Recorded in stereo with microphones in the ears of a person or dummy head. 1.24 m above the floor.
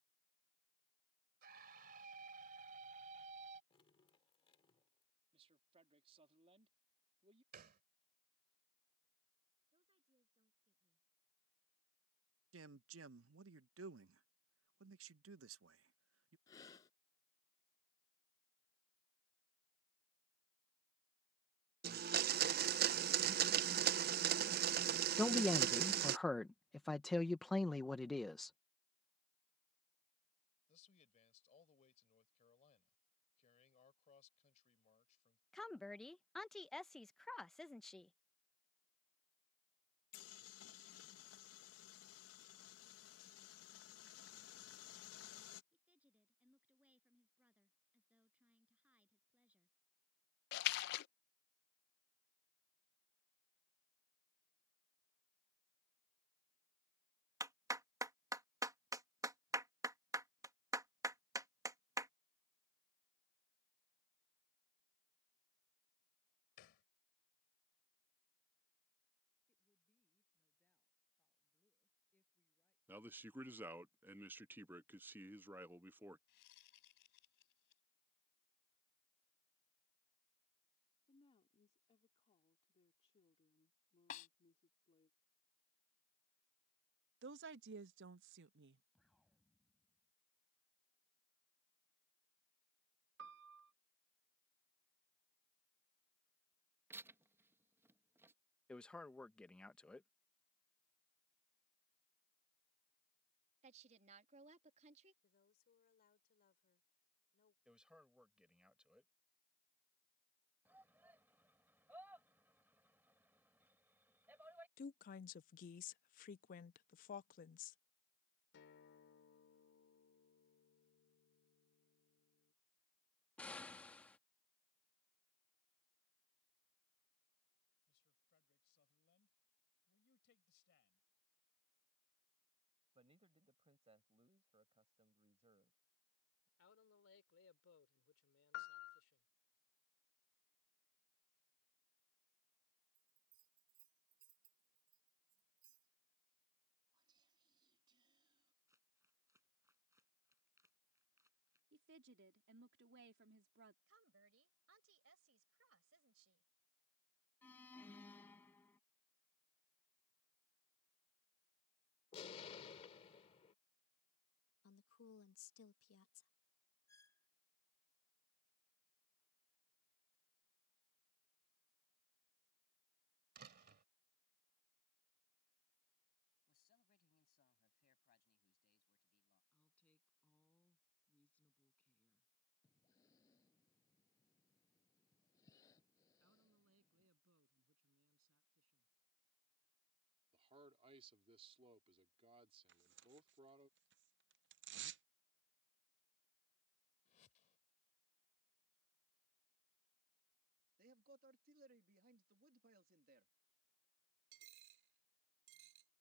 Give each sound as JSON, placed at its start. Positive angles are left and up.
{"t": 1.4, "sound": "a scream", "side_deg": -55}
{"t": 3.7, "sound": "dripping", "side_deg": 30}
{"t": 5.3, "sound": "a man speaking", "side_deg": -35}
{"t": 7.5, "sound": "a thud", "side_deg": -50}
{"t": 9.7, "sound": "a woman speaking", "side_deg": -30}
{"t": 12.5, "sound": "a man speaking", "side_deg": -75}
{"t": 16.5, "sound": "breathing", "side_deg": 25}
{"t": 21.8, "sound": "a blender", "side_deg": -50}
{"t": 25.2, "sound": "a man speaking", "side_deg": 0}
{"t": 30.7, "sound": "a man speaking", "side_deg": 40}
{"t": 35.5, "sound": "a woman speaking", "side_deg": 5}
{"t": 40.1, "sound": "boiling", "side_deg": 75}
{"t": 45.7, "sound": "a woman speaking", "side_deg": -5}
{"t": 50.5, "sound": "a splash", "side_deg": 65}
{"t": 57.4, "sound": "a clap", "side_deg": -20}
{"t": 66.6, "sound": "a thud", "side_deg": 55}
{"t": 69.5, "sound": "a woman speaking", "side_deg": 10}
{"t": 72.9, "sound": "a man speaking", "side_deg": -15}
{"t": 76.3, "sound": "a whoosh", "side_deg": 65}
{"t": 81.1, "sound": "a woman speaking", "side_deg": 35}
{"t": 84.1, "sound": "a snare drum", "side_deg": 50}
{"t": 87.2, "sound": "a woman speaking", "side_deg": -65}
{"t": 89.0, "sound": "an explosion", "side_deg": 0}
{"t": 93.2, "sound": "a piano", "side_deg": -65}
{"t": 96.9, "sound": "tearing paper", "side_deg": -10}
{"t": 98.7, "sound": "a man speaking", "side_deg": 5}
{"t": 103.6, "sound": "a woman speaking", "side_deg": -40}
{"t": 105.2, "sound": "a woman speaking", "side_deg": 50}
{"t": 107.7, "sound": "a man speaking", "side_deg": -5}
{"t": 110.7, "sound": "a shout", "side_deg": -10}
{"t": 114.8, "sound": "a woman speaking", "side_deg": 40}
{"t": 118.5, "sound": "a guitar", "side_deg": 65}
{"t": 123.4, "sound": "an explosion", "side_deg": 10}
{"t": 127.9, "sound": "a man speaking", "side_deg": 65}
{"t": 132.9, "sound": "a man speaking", "side_deg": -30}
{"t": 136.6, "sound": "a man speaking", "side_deg": 80}
{"t": 138.5, "sound": "a piano", "side_deg": 60}
{"t": 142.9, "sound": "a bell", "side_deg": -70}
{"t": 146.9, "sound": "whispering", "side_deg": -25}
{"t": 148.7, "sound": "crumpling", "side_deg": -15}
{"t": 151.7, "sound": "a woman speaking", "side_deg": -65}
{"t": 153.9, "sound": "a woman speaking", "side_deg": -80}
{"t": 157.4, "sound": "an alarm", "side_deg": 10}
{"t": 162.1, "sound": "an explosion", "side_deg": 35}
{"t": 164.6, "sound": "a woman speaking", "side_deg": 75}
{"t": 166.9, "sound": "a squeak", "side_deg": 15}
{"t": 173.3, "sound": "a door slam", "side_deg": -50}
{"t": 176.5, "sound": "a man speaking", "side_deg": 50}
{"t": 179.5, "sound": "a woman speaking", "side_deg": 10}
{"t": 182.6, "sound": "breathing", "side_deg": 20}
{"t": 186.2, "sound": "a man speaking", "side_deg": -80}
{"t": 190.3, "sound": "a man speaking", "side_deg": -35}
{"t": 192.7, "sound": "tearing paper", "side_deg": -60}
{"t": 197.1, "sound": "a whoosh", "side_deg": 45}
{"t": 200.8, "sound": "a man speaking", "side_deg": -50}
{"t": 204.3, "sound": "a dropped coin", "side_deg": -70}